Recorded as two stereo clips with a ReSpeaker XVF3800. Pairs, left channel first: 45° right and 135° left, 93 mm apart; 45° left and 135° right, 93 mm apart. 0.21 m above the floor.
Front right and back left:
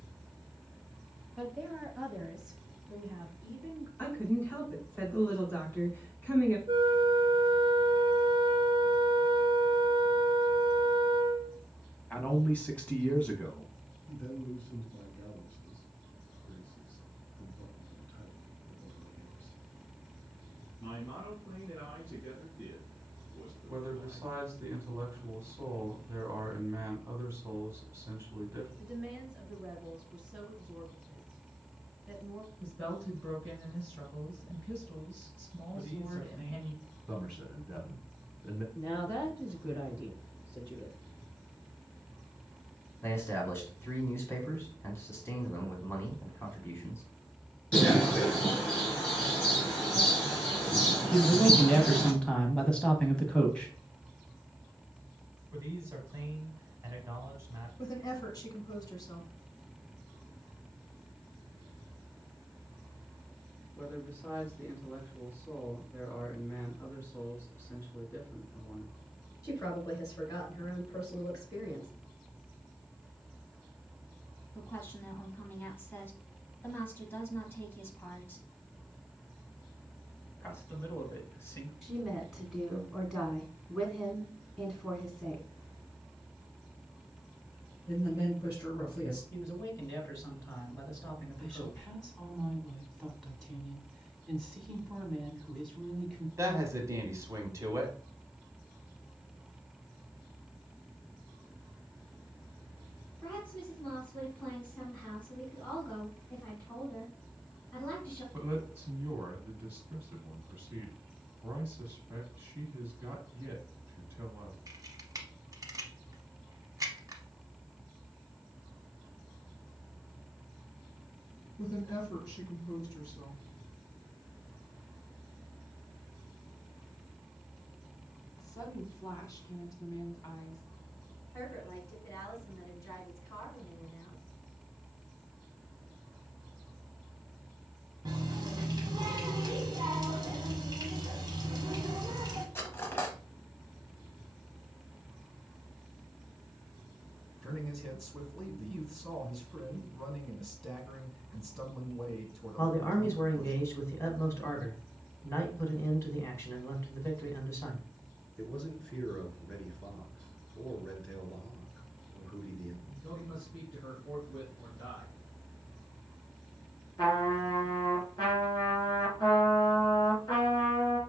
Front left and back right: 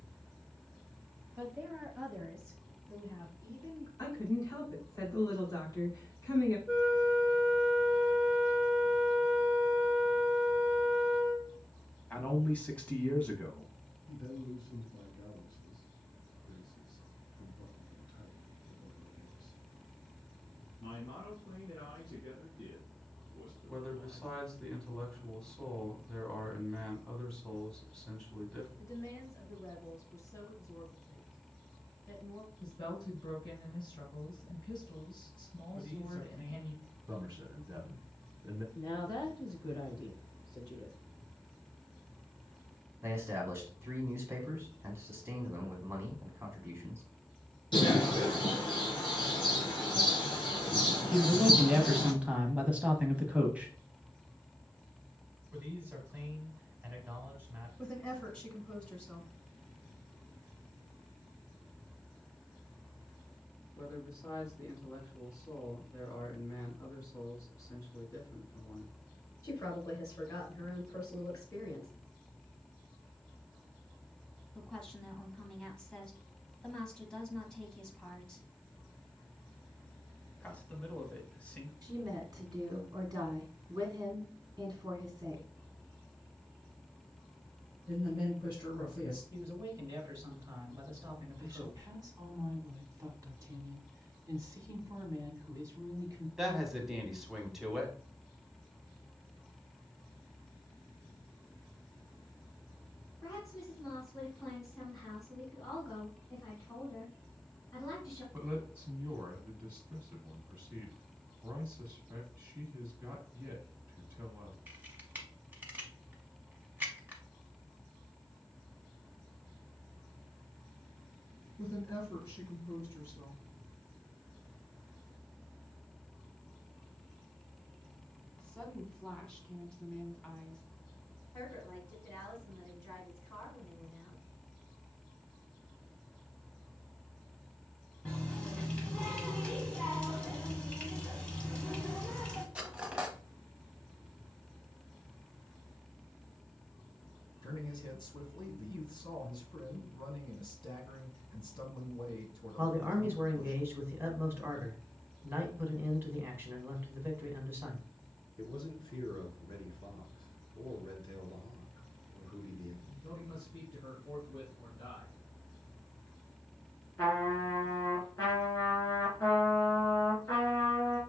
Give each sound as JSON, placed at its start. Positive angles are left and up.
{"t": 1.4, "sound": "a woman speaking", "azimuth_deg": -135, "distance_m": 1.0}
{"t": 4.0, "sound": "a woman speaking", "azimuth_deg": 10, "distance_m": 2.5}
{"t": 6.7, "sound": "a flute", "azimuth_deg": 145, "distance_m": 0.9}
{"t": 12.1, "sound": "a man speaking", "azimuth_deg": 0, "distance_m": 1.0}
{"t": 14.1, "sound": "a man speaking", "azimuth_deg": 20, "distance_m": 2.5}
{"t": 20.8, "sound": "a man speaking", "azimuth_deg": 15, "distance_m": 2.0}
{"t": 23.7, "sound": "a man speaking", "azimuth_deg": 120, "distance_m": 1.3}
{"t": 28.8, "sound": "a woman speaking", "azimuth_deg": 60, "distance_m": 1.5}
{"t": 32.6, "sound": "a woman speaking", "azimuth_deg": 20, "distance_m": 3.0}
{"t": 35.7, "sound": "a man speaking", "azimuth_deg": 20, "distance_m": 3.0}
{"t": 37.1, "sound": "a man speaking", "azimuth_deg": -125, "distance_m": 1.9}
{"t": 38.7, "sound": "a woman speaking", "azimuth_deg": 10, "distance_m": 2.5}
{"t": 43.0, "sound": "a man speaking", "azimuth_deg": -90, "distance_m": 1.5}
{"t": 47.7, "sound": "a bird", "azimuth_deg": 30, "distance_m": 2.5}
{"t": 51.1, "sound": "a man speaking", "azimuth_deg": -100, "distance_m": 1.0}
{"t": 55.5, "sound": "a man speaking", "azimuth_deg": 170, "distance_m": 1.3}
{"t": 57.8, "sound": "a woman speaking", "azimuth_deg": -30, "distance_m": 1.6}
{"t": 63.8, "sound": "a man speaking", "azimuth_deg": 10, "distance_m": 1.9}
{"t": 69.4, "sound": "a woman speaking", "azimuth_deg": 0, "distance_m": 2.5}
{"t": 74.5, "sound": "a woman speaking", "azimuth_deg": -25, "distance_m": 1.0}
{"t": 80.4, "sound": "a man speaking", "azimuth_deg": -20, "distance_m": 1.1}
{"t": 81.8, "sound": "a woman speaking", "azimuth_deg": -130, "distance_m": 1.8}
{"t": 87.9, "sound": "a woman speaking", "azimuth_deg": 0, "distance_m": 2.5}
{"t": 89.3, "sound": "a man speaking", "azimuth_deg": -95, "distance_m": 1.3}
{"t": 91.4, "sound": "a woman speaking", "azimuth_deg": -125, "distance_m": 1.4}
{"t": 96.4, "sound": "a woman speaking", "azimuth_deg": 140, "distance_m": 1.1}
{"t": 103.2, "sound": "a woman speaking", "azimuth_deg": 20, "distance_m": 2.0}
{"t": 108.3, "sound": "a man speaking", "azimuth_deg": 180, "distance_m": 1.0}
{"t": 114.7, "sound": "a camera shutter", "azimuth_deg": 165, "distance_m": 0.9}
{"t": 121.6, "sound": "a woman speaking", "azimuth_deg": -10, "distance_m": 3.0}
{"t": 128.4, "sound": "a woman speaking", "azimuth_deg": -30, "distance_m": 1.4}
{"t": 131.3, "sound": "a woman speaking", "azimuth_deg": -10, "distance_m": 2.0}
{"t": 138.1, "sound": "a running tap", "azimuth_deg": 120, "distance_m": 1.2}
{"t": 142.6, "sound": "cutlery clinking", "azimuth_deg": -70, "distance_m": 0.7}
{"t": 147.4, "sound": "a man speaking", "azimuth_deg": 35, "distance_m": 2.0}
{"t": 152.6, "sound": "a man speaking", "azimuth_deg": -85, "distance_m": 1.2}
{"t": 158.4, "sound": "a man speaking", "azimuth_deg": 25, "distance_m": 3.0}
{"t": 162.9, "sound": "a man speaking", "azimuth_deg": 20, "distance_m": 3.0}
{"t": 167.0, "sound": "a trumpet", "azimuth_deg": -5, "distance_m": 3.0}